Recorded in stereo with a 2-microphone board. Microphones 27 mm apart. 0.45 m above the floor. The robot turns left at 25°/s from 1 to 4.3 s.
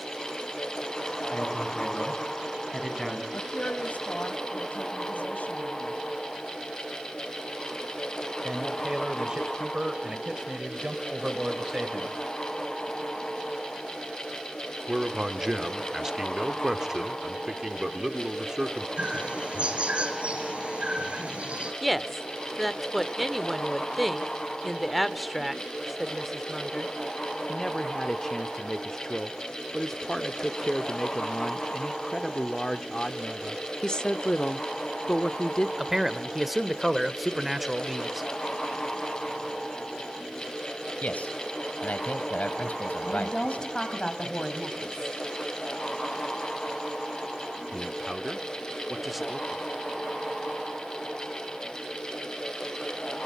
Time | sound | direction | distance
1.3 | a man speaking | 40° left | 4.5 m
3.3 | a woman speaking | 65° left (ahead or behind) | 3 m
8.4 | a man speaking | 30° right (ahead or behind) | 2.5 m
14.9 | a man speaking | 20° right (ahead or behind) | 1.3 m
19.0 | a bird | 45° right (ahead or behind) | 3.5 m
21.8 | a woman speaking | centre (ahead or behind) | 1.1 m
27.5 | a man speaking | 20° left (ahead or behind) | 0.7 m
33.8 | a woman speaking | 30° left (ahead or behind) | 0.8 m
35.8 | a man speaking | 10° right (ahead or behind) | 1.2 m
41.0 | a man speaking | 65° left (ahead or behind) | 2.5 m
43.0 | a woman speaking | 25° left (ahead or behind) | 3.5 m
47.7 | a man speaking | 5° right (ahead or behind) | 0.9 m